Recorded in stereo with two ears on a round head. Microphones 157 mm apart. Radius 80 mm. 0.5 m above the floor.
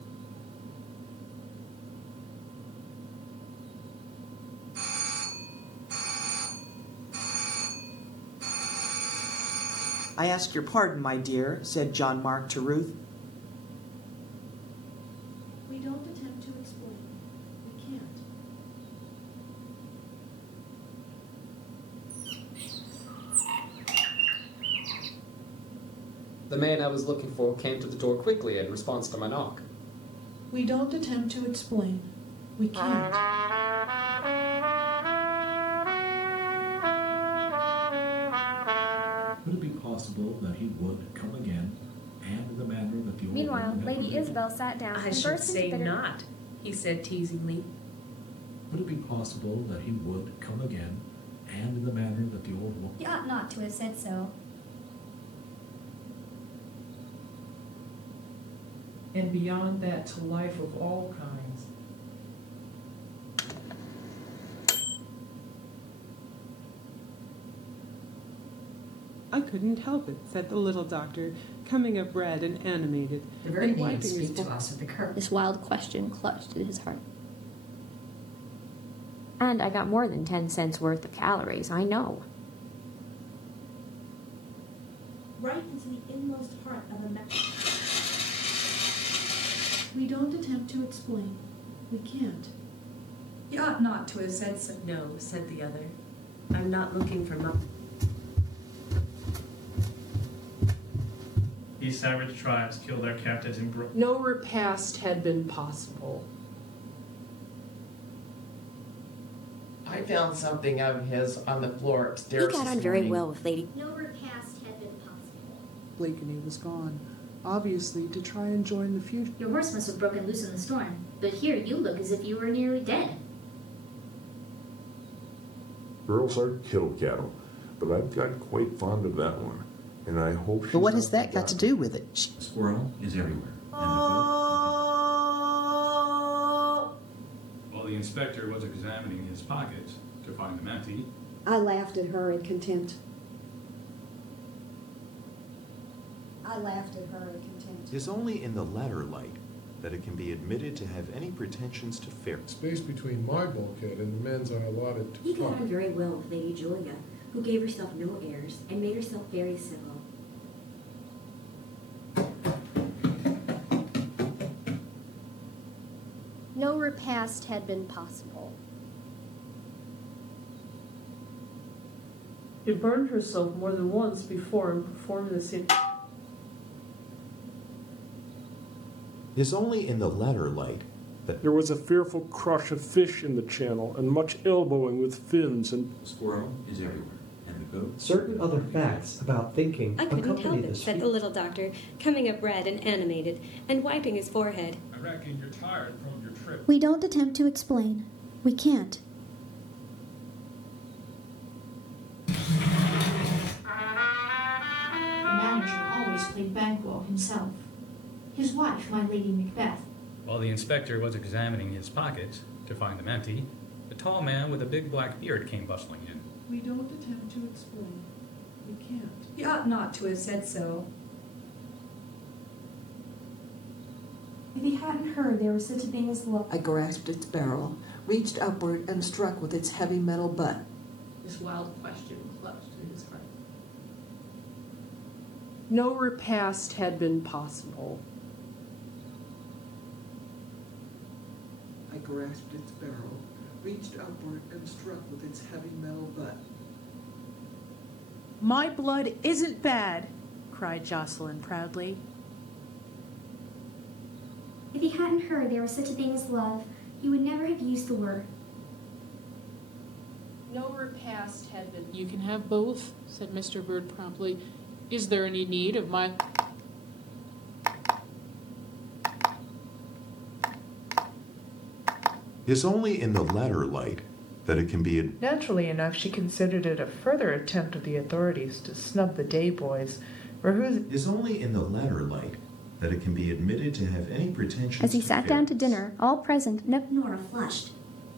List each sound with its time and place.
4.8 s a doorbell: 80° right, 6.5 m
10.2 s a man speaking: 20° left (ahead or behind), 1.1 m
15.7 s a woman speaking: 40° left (ahead or behind), 5.5 m
22.1 s a bird: 75° right (ahead or behind), 1.6 m
26.5 s a man speaking: 20° left (ahead or behind), 2.5 m
30.5 s a woman speaking: 30° right (ahead or behind), 3 m
32.8 s a trumpet: 25° right (ahead or behind), 0.9 m
39.5 s a man speaking: 80° right, 6.5 m
43.3 s a woman speaking: 20° left (ahead or behind), 1.2 m
44.9 s a woman speaking: 70° left (ahead or behind), 1.9 m
48.7 s a man speaking: 70° left (ahead or behind), 4 m
53.0 s a woman speaking: 40° right (ahead or behind), 3 m
59.1 s a woman speaking: 65° right (ahead or behind), 2.5 m
63.4 s a microwave: 20° left (ahead or behind), 0.6 m
69.3 s a woman speaking: 25° right (ahead or behind), 0.7 m
73.4 s a man speaking: 75° right (ahead or behind), 4.5 m
75.2 s a woman speaking: 35° right (ahead or behind), 0.8 m
79.4 s a woman speaking: 20° left (ahead or behind), 0.7 m
85.4 s a woman speaking: 40° left (ahead or behind), 6 m
87.3 s a blender: 35° left (ahead or behind), 2.5 m
89.9 s a woman speaking: 75° right (ahead or behind), 5 m
93.5 s a woman speaking: 65° right (ahead or behind), 3.5 m
94.8 s a woman speaking: 65° left (ahead or behind), 3 m
96.5 s a cupboard door: 20° right (ahead or behind), 1.1 m
101.8 s a man speaking: 70° left (ahead or behind), 3.5 m
103.9 s a woman speaking: 20° right (ahead or behind), 1.8 m
109.9 s a woman speaking: 50° left (ahead or behind), 3.5 m
112.4 s a woman speaking: centre (ahead or behind), 0.8 m
113.7 s a woman speaking: 80° right, 5.5 m
116.0 s a woman speaking: 20° right (ahead or behind), 0.9 m
119.4 s a woman speaking: 75° right (ahead or behind), 6 m
126.1 s a man speaking: 25° right (ahead or behind), 1.7 m
130.7 s a man speaking: 20° left (ahead or behind), 0.7 m
132.4 s a man speaking: 55° right (ahead or behind), 4.5 m
133.7 s singing: 20° right (ahead or behind), 1.8 m
137.7 s a man speaking: 65° right (ahead or behind), 4.5 m
141.5 s a woman speaking: 40° right (ahead or behind), 1.1 m
146.4 s a woman speaking: 30° right (ahead or behind), 3 m
147.9 s a man speaking: centre (ahead or behind), 1.5 m
152.5 s a man speaking: 60° left (ahead or behind), 2.5 m
155.2 s a woman speaking: 70° right (ahead or behind), 6 m
162.2 s running footsteps: 75° left (ahead or behind), 2 m; by 164.8 s 50° left (ahead or behind), 4 m
166.6 s a woman speaking: 20° right (ahead or behind), 0.7 m
172.7 s a woman speaking: 10° left (ahead or behind), 2.0 m
175.7 s dishes clattering: 40° left (ahead or behind), 0.9 m
179.4 s a man speaking: 30° left (ahead or behind), 1.5 m
181.4 s a man speaking: 20° right (ahead or behind), 0.7 m
186.0 s a man speaking: 30° left (ahead or behind), 6.5 m
188.0 s a man speaking: 35° right (ahead or behind), 1.7 m
190.0 s a woman speaking: 40° left (ahead or behind), 1.2 m
194.9 s a man speaking: 65° left (ahead or behind), 3.5 m
196.7 s a woman speaking: 20° right (ahead or behind), 0.7 m
202.3 s a sliding door: 70° left (ahead or behind), 3 m
203.6 s a trumpet: 75° left (ahead or behind), 3 m
205.3 s a woman speaking: 40° right (ahead or behind), 4 m
210.3 s a man speaking: 65° left (ahead or behind), 1.8 m
216.5 s a woman speaking: 45° left (ahead or behind), 5.5 m
219.4 s a woman speaking: 45° left (ahead or behind), 5.5 m
224.6 s a woman speaking: 15° right (ahead or behind), 3.5 m
226.5 s a woman speaking: 20° left (ahead or behind), 1.6 m
231.2 s a woman speaking: 65° right (ahead or behind), 6 m
235.7 s a woman speaking: 15° left (ahead or behind), 0.8 m
241.9 s a woman speaking: 75° right (ahead or behind), 6 m
248.4 s a woman speaking: 15° left (ahead or behind), 0.8 m
254.7 s a woman speaking: 75° right (ahead or behind), 5.5 m
260.5 s a woman speaking: 25° right (ahead or behind), 3 m
261.9 s a woman speaking: 30° right (ahead or behind), 0.9 m
266.2 s an alarm clock: 15° right (ahead or behind), 0.6 m
272.5 s a man speaking: centre (ahead or behind), 1.3 m
275.2 s a woman speaking: 10° left (ahead or behind), 1.8 m
280.9 s a man speaking: 75° right (ahead or behind), 3.5 m
284.8 s a woman speaking: 15° left (ahead or behind), 0.7 m
286.9 s a woman speaking: 80° right, 5 m